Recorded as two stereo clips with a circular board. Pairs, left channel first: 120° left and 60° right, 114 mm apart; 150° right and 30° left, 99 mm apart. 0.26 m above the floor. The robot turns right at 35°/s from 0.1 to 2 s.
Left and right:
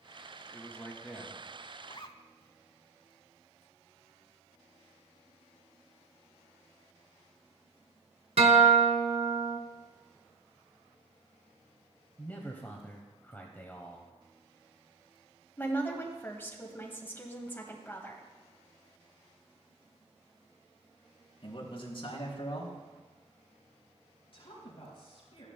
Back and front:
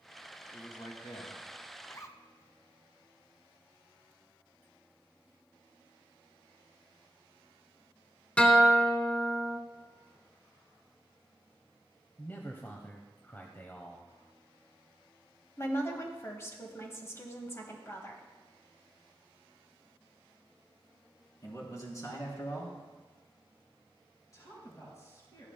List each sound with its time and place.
0.5 s a man speaking: 175° right, 2.0 m; by 1.4 s 145° right, 2.0 m
1.8 s a zipper: 155° left, 0.9 m; by 2.5 s 160° left, 0.9 m
8.4 s a guitar: 75° right, 1.1 m
12.2 s a man speaking: 175° left, 1.1 m
15.6 s a woman speaking: 175° left, 1.6 m
21.4 s a man speaking: 155° left, 3 m
24.3 s a woman speaking: 155° left, 4 m